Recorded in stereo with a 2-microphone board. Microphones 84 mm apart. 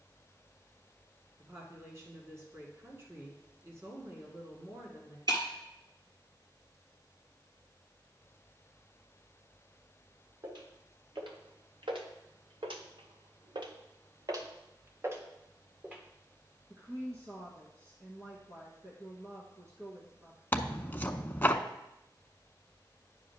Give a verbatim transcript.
The population of this great country is only a little more than that. The Queen saw this, and likewise that your love was going from her.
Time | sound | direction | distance
1.4 | a woman speaking | 35° right (ahead or behind) | 1.7 m
5.3 | breaking glass | 55° right (ahead or behind) | 1.7 m
10.4 | footsteps | 60° right (ahead or behind) | 2 m
16.7 | a woman speaking | 35° right (ahead or behind) | 1.4 m
20.5 | tearing paper | 20° left (ahead or behind) | 0.5 m